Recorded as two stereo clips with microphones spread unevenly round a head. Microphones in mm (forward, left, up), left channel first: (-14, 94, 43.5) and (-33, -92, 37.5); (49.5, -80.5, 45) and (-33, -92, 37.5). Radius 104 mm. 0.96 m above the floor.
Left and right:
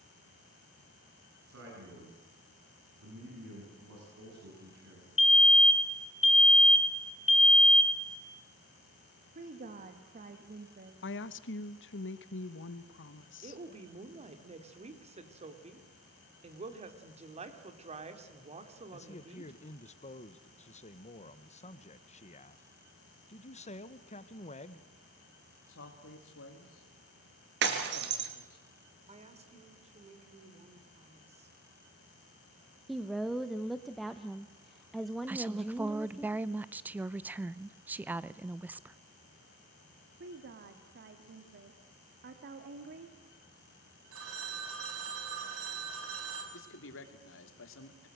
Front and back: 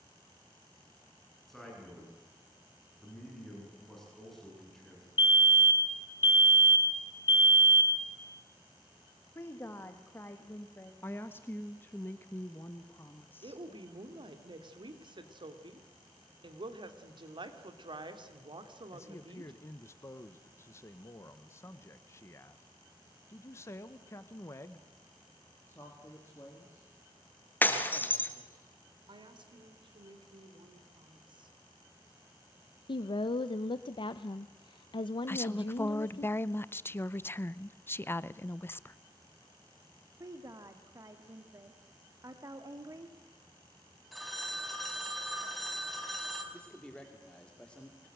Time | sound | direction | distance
1.5 | a man speaking | 80° right | 9.5 m
5.2 | a fire alarm | 30° left | 2 m
9.3 | a woman speaking | 55° right | 1.9 m
11.0 | a woman speaking | 80° left | 1.1 m
13.4 | a woman speaking | 150° right | 2.5 m
18.9 | a man speaking | 55° left | 1.1 m
25.7 | a man speaking | 75° left | 2 m
27.6 | breaking glass | 60° right | 3 m
29.1 | a woman speaking | 150° right | 3.5 m
32.9 | a woman speaking | 5° right | 0.7 m
35.3 | a woman speaking | 30° right | 0.7 m
40.2 | a woman speaking | 125° right | 2 m
44.1 | a phone ringing | 80° right | 5.5 m
46.5 | a man speaking | 90° left | 2.5 m